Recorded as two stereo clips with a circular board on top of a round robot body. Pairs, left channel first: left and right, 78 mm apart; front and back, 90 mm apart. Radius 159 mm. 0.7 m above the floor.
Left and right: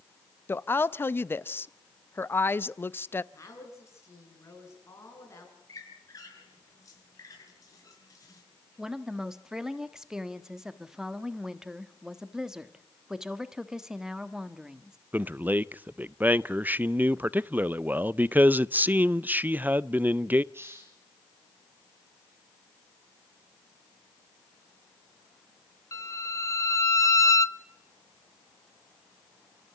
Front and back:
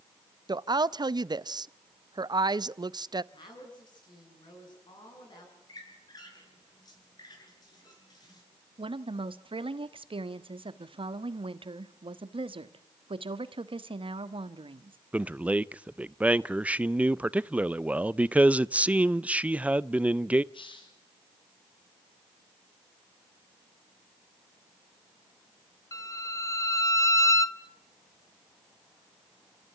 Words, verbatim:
So I'll tell you this. Her eyes looked steadily. Clouds of steam rose all about. One of the most thrilling experiences of the following winter was a blizzard, which overtook us in our wanderings. Gunter Lake, the big banker, she knew particularly well because it seemed she had been engaged.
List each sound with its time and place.
0.5 s a woman speaking: 145° left, 0.8 m
3.3 s a woman speaking: 40° left, 9 m
5.7 s a squeak: 45° left, 7.5 m
8.8 s a woman speaking: 170° right, 1.5 m
15.1 s a man speaking: 125° right, 0.7 m
20.5 s a hiss: 30° right, 3.5 m
25.9 s a violin: 50° left, 0.9 m